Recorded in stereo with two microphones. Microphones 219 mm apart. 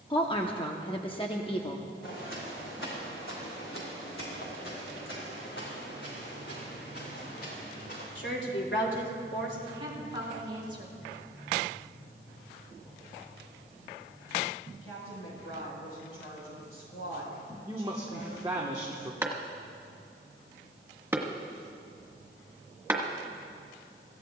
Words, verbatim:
Paul Armstrong had a besetting evil. Sure to be routed, forced, can't fucking answer me. Captain McBride was in charge of the squad. You must be famished for...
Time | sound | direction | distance
0.1 | a woman speaking | 25° left (ahead or behind) | 0.9 m
2.0 | footsteps | 65° left (ahead or behind) | 4.5 m
8.2 | a woman speaking | 60° left (ahead or behind) | 3 m
9.7 | a woman speaking | 20° right (ahead or behind) | 5 m
14.8 | a woman speaking | 75° left (ahead or behind) | 5 m
17.6 | a man speaking | 20° right (ahead or behind) | 1.3 m
19.2 | a clap | 10° right (ahead or behind) | 1.6 m